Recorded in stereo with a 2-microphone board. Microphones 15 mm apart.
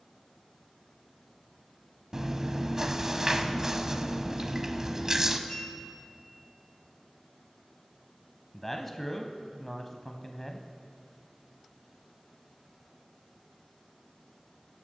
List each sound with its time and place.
2.1 s chewing: 30° right (ahead or behind), 0.9 m
5.5 s a clink: 80° left, 4.5 m
8.5 s a man speaking: 15° left (ahead or behind), 1.1 m